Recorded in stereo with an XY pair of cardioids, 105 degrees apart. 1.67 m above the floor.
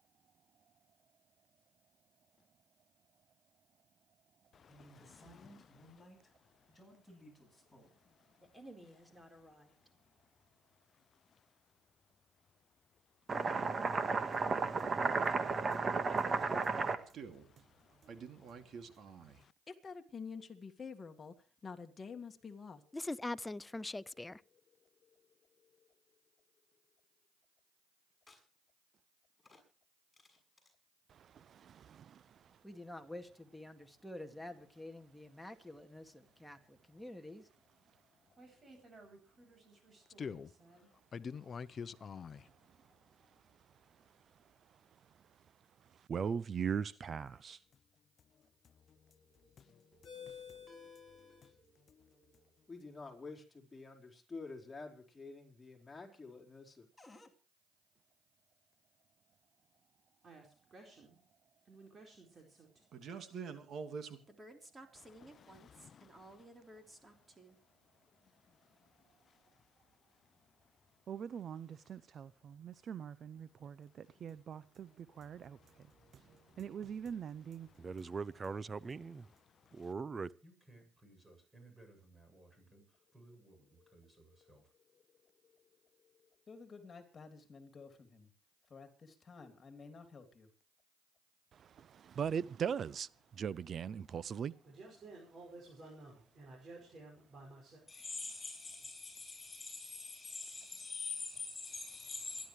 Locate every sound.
4.7 s a man speaking: 15° left, 9.5 m; by 8.0 s straight ahead, 13 m
8.4 s a woman speaking: 10° right, 4.5 m
13.3 s chopping: 30° right, 1.6 m
17.1 s a man speaking: 55° right, 2.5 m
19.7 s a woman speaking: 35° left, 1.8 m
22.9 s a woman speaking: 15° left, 0.5 m
28.3 s a crack: 20° left, 7 m
32.6 s a man speaking: 5° left, 2 m
38.4 s a woman speaking: 30° right, 7.5 m
40.1 s a man speaking: 45° left, 0.8 m
46.1 s a man speaking: 40° right, 0.6 m
50.0 s a ringtone: 10° right, 8 m
52.7 s a man speaking: 20° left, 4.5 m
57.0 s a cupboard door: 15° left, 2.5 m
60.2 s a woman speaking: 35° right, 4.5 m
62.9 s a man speaking: 55° right, 2.5 m
64.3 s a woman speaking: 20° right, 4 m
71.1 s a woman speaking: 50° right, 0.7 m
77.8 s a man speaking: 25° right, 0.6 m
80.4 s a man speaking: 10° right, 8.5 m
86.5 s a man speaking: 40° left, 3.5 m
92.2 s a man speaking: 45° right, 0.5 m
94.6 s a man speaking: 45° right, 6.5 m
97.9 s a drill: 30° left, 8 m